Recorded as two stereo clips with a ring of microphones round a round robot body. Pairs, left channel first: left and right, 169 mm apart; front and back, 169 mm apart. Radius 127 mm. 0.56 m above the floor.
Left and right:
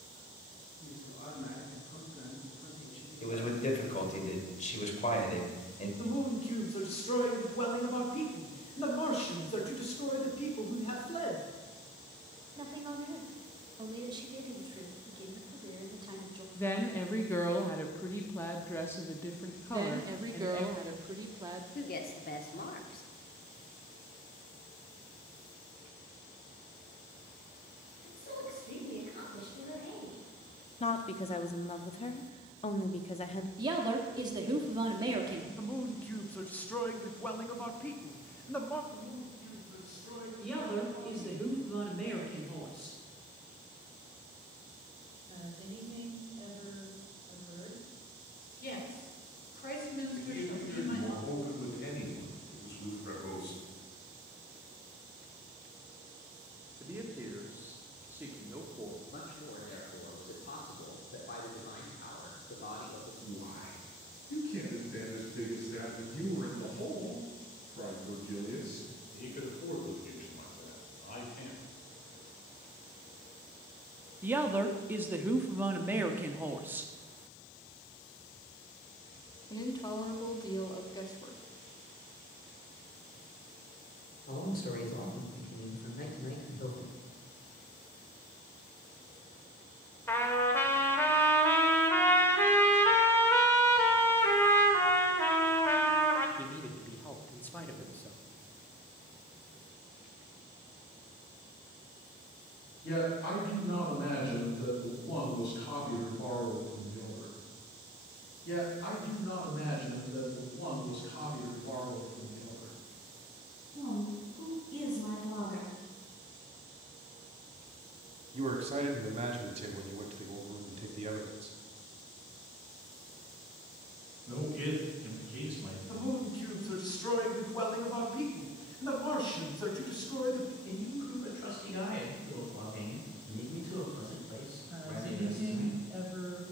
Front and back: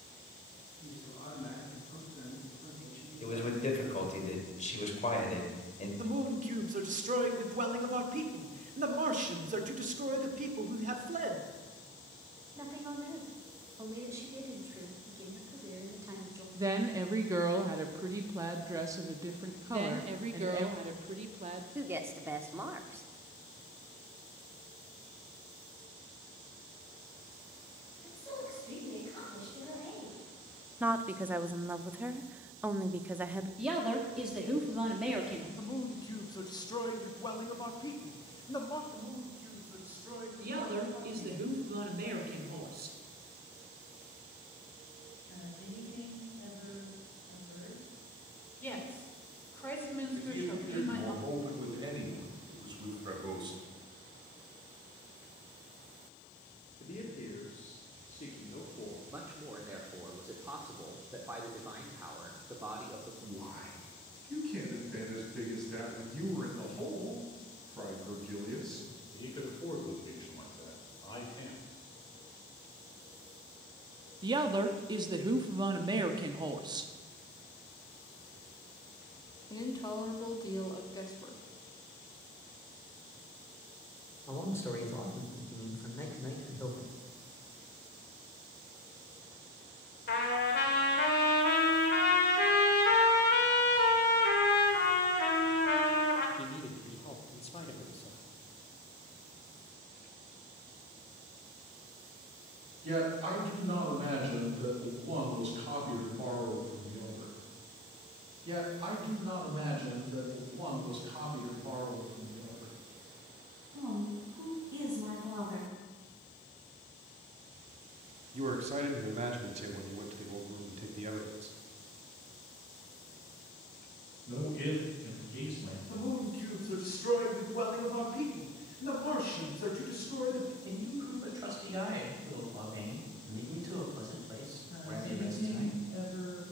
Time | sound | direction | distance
0.8 | a man speaking | 55° left | 4 m
3.2 | a man speaking | 45° left | 2 m
6.0 | a man speaking | 145° left | 1.5 m
12.6 | a woman speaking | 120° right | 1.4 m
16.6 | a woman speaking | 145° left | 0.7 m
19.7 | a woman speaking | 150° right | 0.7 m
21.8 | a woman speaking | 105° left | 1.0 m
28.0 | a woman speaking | 80° left | 4 m
30.8 | a woman speaking | 105° left | 0.7 m
33.6 | a woman speaking | 100° right | 1.0 m
35.6 | a man speaking | 20° left | 1.0 m
38.9 | a man speaking | 100° left | 4.5 m
40.4 | a woman speaking | 170° left | 2.0 m
45.3 | a woman speaking | 35° right | 3 m
48.6 | a woman speaking | 80° left | 2.5 m
50.1 | a man speaking | 120° left | 3 m
56.8 | a man speaking | 15° right | 1.5 m
59.1 | a man speaking | 105° left | 1.3 m
63.2 | a man speaking | 90° left | 4.5 m
69.1 | a man speaking | 60° left | 3 m
74.2 | a woman speaking | 155° right | 0.7 m
79.5 | a woman speaking | 45° left | 1.1 m
84.3 | a man speaking | 75° left | 2.5 m
90.1 | a trumpet | 15° left | 1.6 m
96.4 | a man speaking | 15° left | 1.3 m
102.8 | a man speaking | 130° left | 3 m
108.5 | a man speaking | 120° left | 3.5 m
113.7 | a woman speaking | 105° left | 5 m
118.3 | a man speaking | 135° right | 1.1 m
124.3 | a man speaking | 5° left | 4 m
125.9 | a man speaking | 25° left | 4.5 m
130.6 | a man speaking | 110° left | 4.5 m
134.7 | a woman speaking | 5° right | 3.5 m